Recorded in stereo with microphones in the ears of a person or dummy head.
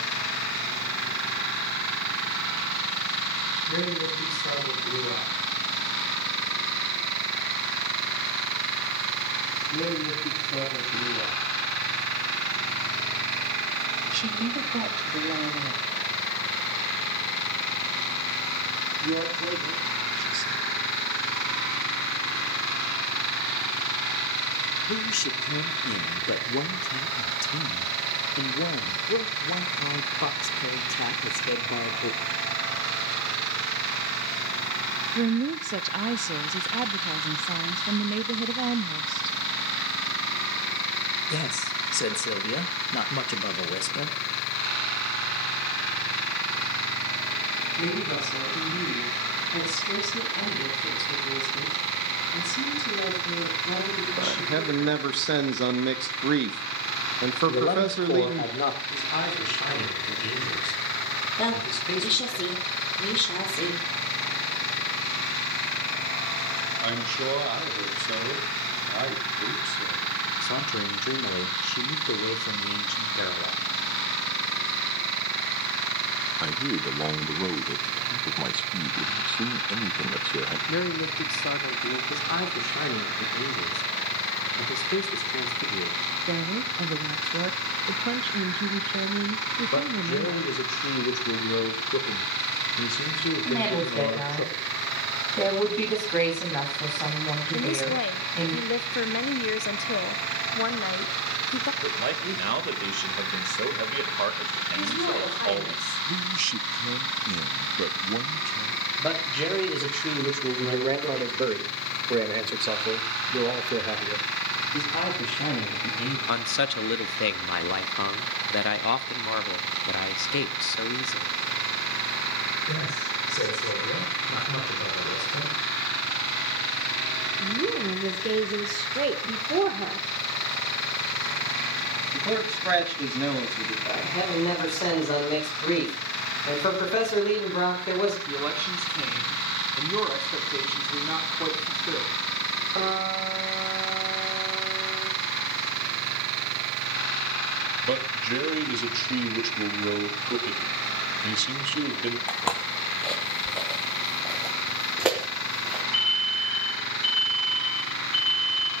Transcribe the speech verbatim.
Very pixel blue. Very pixel blue. She never got to the line. You are ready, she said. Who should come in but one cat and a team, and one great one-eyed fox-colored cat was fed by a book. Remove such eyesores as advertising signs from the neighborhood of Elmhurst. Yes, said Sylvia, not much above a whisper. Lady Russell, indeed, had scarcely any interest with Elizabeth, and seemed to like her rather because she... Heaven never sends unmixed grief. And for the Professor Layton... Not, his eyes were shining with the angels. Well, his face we shall see. We shall see. I'm sure I hope so. I hope so. Sauntering dreamily, she moved away from the ancient parallel. I hurried along the road at the top of my speed without seeing anything that Sir Henry. Mary lifted startled look. His eyes were shining with the angels, and his face was transfigured. David, of the waxwork, the punch and Judy Channing, the But Jerry is a tree which will grow crooked. He seems to have been born crooked. There would be disgrace enough for someone to bear. In this way, he lived for many years until, one night, he thought... It might be now that they should have been so heavy at heart as the themselves always. Who should come in but one cat? But Jerry is a tree which will... My grandfather's buried, Graham answered softly. You'll all feel happier. His eyes were shining at the end. On such a little thing my life hung, that I often marvel that I escaped so easily. Yes, said Sylvia, not much above a whisper. Nina was gazing straight before her. The clerk scratched his nose with his eye. Heaven never sends unmixed grief. And for Professor Liedenbrock, there was... The elections came, and your expectations were not quite fulfilled. But Jerry is a tree which will grow crooked. He seems to have been...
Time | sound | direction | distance
3.7 | a man speaking | 70° left (ahead or behind) | 5.5 m
9.7 | a man speaking | 35° left (ahead or behind) | 4 m
14.1 | a woman speaking | 45° right (ahead or behind) | 3.5 m
19.0 | a man speaking | 55° right (ahead or behind) | 5 m
24.9 | a man speaking | 70° left (ahead or behind) | 1.3 m
35.1 | a woman speaking | 45° right (ahead or behind) | 0.5 m
41.3 | a man speaking | 45° left (ahead or behind) | 1.0 m
47.8 | a woman speaking | 55° left (ahead or behind) | 8 m
54.2 | a man speaking | 55° right (ahead or behind) | 1.1 m
57.5 | a man speaking | 50° left (ahead or behind) | 2.5 m
58.9 | a man speaking | 55° left (ahead or behind) | 5 m
61.4 | a woman speaking | 30° left (ahead or behind) | 6.5 m
66.8 | a man speaking | 55° right (ahead or behind) | 4 m
70.4 | a man speaking | 80° left | 1.6 m
76.4 | a man speaking | 5° right (ahead or behind) | 0.8 m
80.7 | a man speaking | 85° left | 1.3 m
82.1 | a man speaking | 60° left (ahead or behind) | 1.9 m
86.3 | a woman speaking | 60° right (ahead or behind) | 1.1 m
89.7 | a man speaking | 80° left | 2 m
93.5 | a woman speaking | 15° left (ahead or behind) | 8 m
97.5 | a woman speaking | 65° left (ahead or behind) | 0.9 m
101.8 | a man speaking | 50° right (ahead or behind) | 2 m
104.8 | a woman speaking | 75° left (ahead or behind) | 5 m
106.1 | a man speaking | 75° right (ahead or behind) | 0.6 m
109.0 | a man speaking | 5° left (ahead or behind) | 3.5 m
110.6 | a man speaking | 25° right (ahead or behind) | 2.5 m
114.7 | a man speaking | 40° left (ahead or behind) | 3.5 m
116.3 | a man speaking | 65° left (ahead or behind) | 0.7 m
122.7 | a man speaking | 85° left | 4.5 m
127.4 | a woman speaking | 40° right (ahead or behind) | 1.8 m
132.1 | a man speaking | 10° right (ahead or behind) | 3.5 m
133.8 | a man speaking | 35° left (ahead or behind) | 6.5 m
138.3 | a man speaking | 10° right (ahead or behind) | 5.5 m
142.8 | a piano | 50° right (ahead or behind) | 3.5 m
147.8 | a man speaking | 50° right (ahead or behind) | 3 m
152.3 | footsteps | 15° left (ahead or behind) | 2.5 m
155.9 | an alarm | 5° left (ahead or behind) | 8.5 m